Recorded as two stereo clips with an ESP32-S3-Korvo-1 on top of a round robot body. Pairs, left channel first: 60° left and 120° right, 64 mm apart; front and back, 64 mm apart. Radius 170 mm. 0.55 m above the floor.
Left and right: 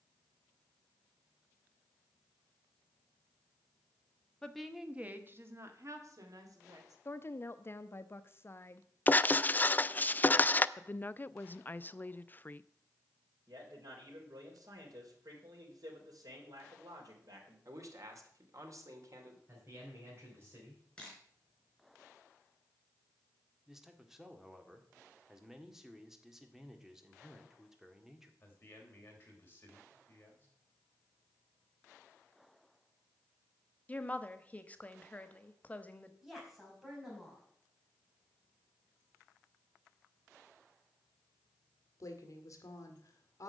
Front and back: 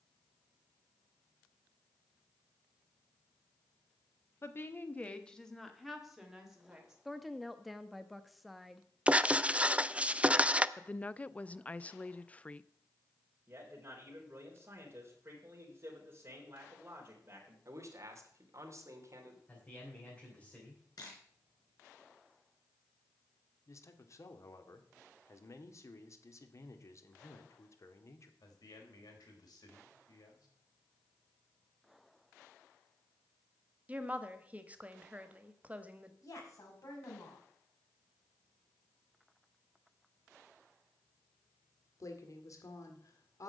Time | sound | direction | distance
4.4 | a woman speaking | 10° right | 1.5 m
7.0 | a woman speaking | 90° left | 0.8 m
9.1 | writing | 115° left | 0.5 m
10.8 | a woman speaking | 45° left | 0.6 m
13.5 | a man speaking | 130° right | 3.5 m
17.6 | a man speaking | 145° right | 3 m
19.5 | a man speaking | 70° right | 4 m
21.0 | a camera shutter | 15° right | 4 m
23.7 | a man speaking | 35° right | 1.7 m
28.4 | a man speaking | 5° left | 3.5 m
33.9 | a woman speaking | 120° left | 1.3 m
36.2 | a woman speaking | 35° right | 5 m
42.0 | a woman speaking | 30° left | 2.0 m